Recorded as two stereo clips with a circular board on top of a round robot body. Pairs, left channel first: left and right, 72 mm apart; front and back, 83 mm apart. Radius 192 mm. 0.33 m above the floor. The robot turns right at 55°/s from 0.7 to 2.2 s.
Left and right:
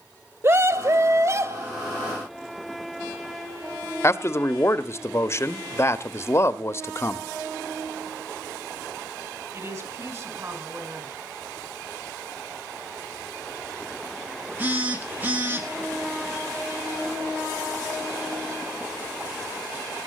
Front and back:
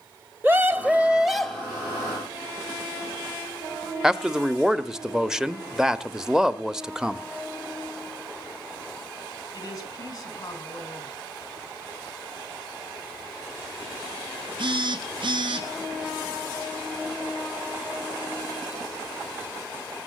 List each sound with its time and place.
0.4 s a scream: 125° right, 1.7 m; by 1.7 s 70° right, 1.7 m
4.0 s a man speaking: 100° left, 1.0 m
9.5 s a woman speaking: 45° right, 4 m
14.6 s a phone buzzing: 155° right, 1.0 m